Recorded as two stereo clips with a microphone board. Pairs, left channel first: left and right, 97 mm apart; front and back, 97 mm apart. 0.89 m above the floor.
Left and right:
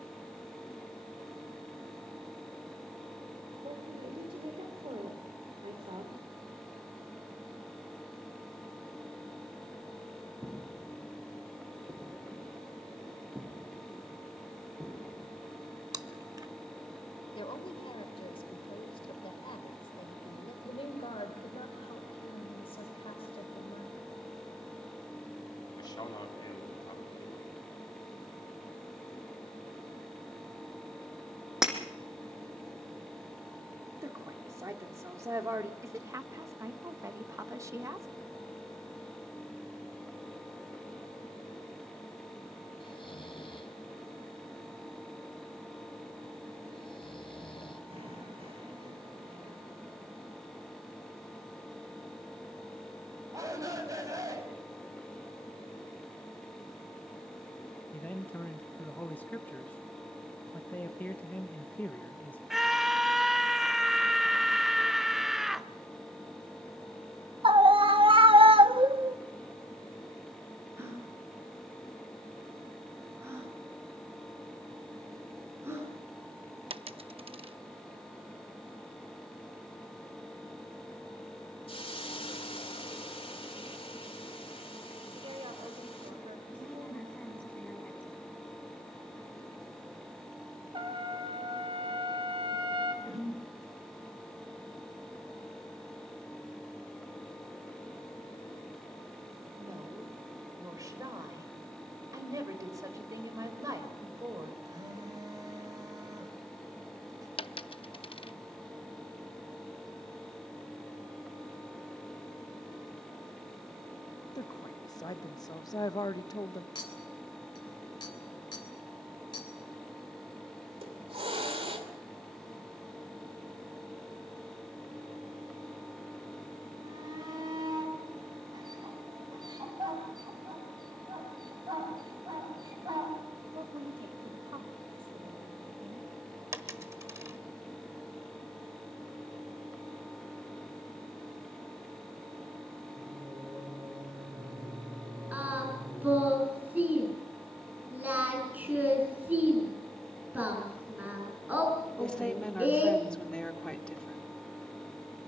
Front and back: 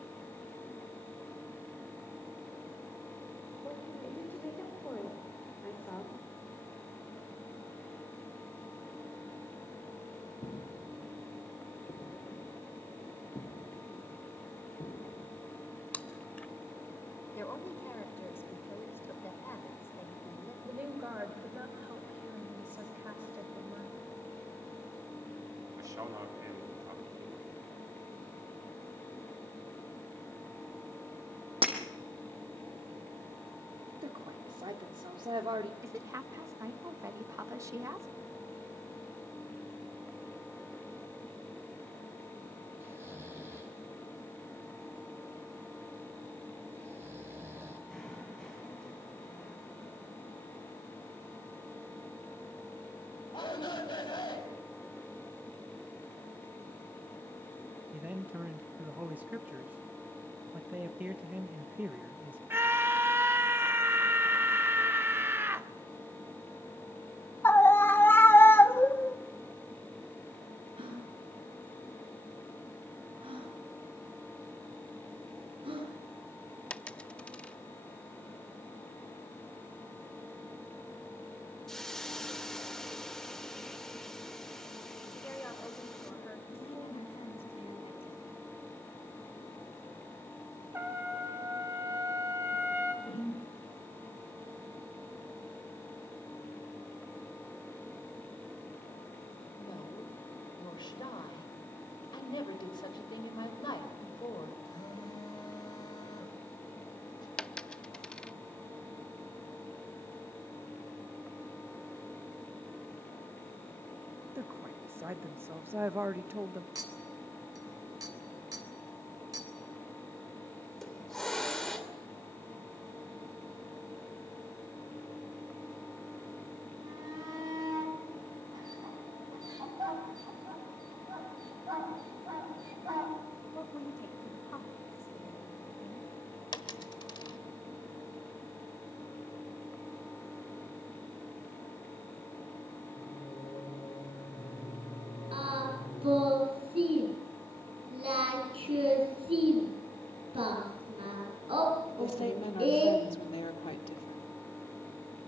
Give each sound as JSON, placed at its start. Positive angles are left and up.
{"t": 3.6, "sound": "a woman speaking", "azimuth_deg": -70, "distance_m": 2.5}
{"t": 10.4, "sound": "footsteps", "azimuth_deg": 0, "distance_m": 3.0}
{"t": 15.9, "sound": "chewing", "azimuth_deg": -70, "distance_m": 0.8}
{"t": 17.4, "sound": "a woman speaking", "azimuth_deg": 65, "distance_m": 3.0}
{"t": 20.6, "sound": "a woman speaking", "azimuth_deg": 120, "distance_m": 3.5}
{"t": 25.8, "sound": "a man speaking", "azimuth_deg": 130, "distance_m": 3.0}
{"t": 31.6, "sound": "breaking glass", "azimuth_deg": -170, "distance_m": 3.0}
{"t": 34.0, "sound": "a woman speaking", "azimuth_deg": -145, "distance_m": 1.9}
{"t": 35.8, "sound": "a woman speaking", "azimuth_deg": -135, "distance_m": 1.0}
{"t": 42.8, "sound": "snoring", "azimuth_deg": 115, "distance_m": 2.0}
{"t": 47.9, "sound": "knocking", "azimuth_deg": -85, "distance_m": 6.5}
{"t": 53.3, "sound": "a shout", "azimuth_deg": -35, "distance_m": 5.5}
{"t": 57.9, "sound": "a man speaking", "azimuth_deg": 135, "distance_m": 0.8}
{"t": 62.5, "sound": "a scream", "azimuth_deg": -170, "distance_m": 0.6}
{"t": 67.4, "sound": "a scream", "azimuth_deg": -65, "distance_m": 1.1}
{"t": 70.8, "sound": "a gasp", "azimuth_deg": -150, "distance_m": 7.5}
{"t": 76.7, "sound": "a dropped coin", "azimuth_deg": -75, "distance_m": 0.7}
{"t": 81.7, "sound": "a hiss", "azimuth_deg": 85, "distance_m": 3.0}
{"t": 85.1, "sound": "a woman speaking", "azimuth_deg": -75, "distance_m": 4.0}
{"t": 86.5, "sound": "a woman speaking", "azimuth_deg": 15, "distance_m": 7.5}
{"t": 90.7, "sound": "a trumpet", "azimuth_deg": -115, "distance_m": 5.0}
{"t": 93.0, "sound": "a whoosh", "azimuth_deg": 0, "distance_m": 7.0}
{"t": 99.6, "sound": "a woman speaking", "azimuth_deg": -35, "distance_m": 4.0}
{"t": 104.7, "sound": "a phone buzzing", "azimuth_deg": -40, "distance_m": 4.0}
{"t": 107.4, "sound": "a dropped coin", "azimuth_deg": 80, "distance_m": 0.5}
{"t": 114.3, "sound": "a woman speaking", "azimuth_deg": 120, "distance_m": 0.7}
{"t": 116.8, "sound": "a clink", "azimuth_deg": 130, "distance_m": 3.5}
{"t": 120.7, "sound": "a hiss", "azimuth_deg": -85, "distance_m": 3.0}
{"t": 126.8, "sound": "a shout", "azimuth_deg": -135, "distance_m": 7.5}
{"t": 133.5, "sound": "a woman speaking", "azimuth_deg": -60, "distance_m": 1.5}
{"t": 136.5, "sound": "a dropped coin", "azimuth_deg": -30, "distance_m": 1.2}
{"t": 143.0, "sound": "singing", "azimuth_deg": -45, "distance_m": 7.0}
{"t": 145.3, "sound": "singing", "azimuth_deg": -160, "distance_m": 6.5}
{"t": 152.0, "sound": "a woman speaking", "azimuth_deg": 10, "distance_m": 2.0}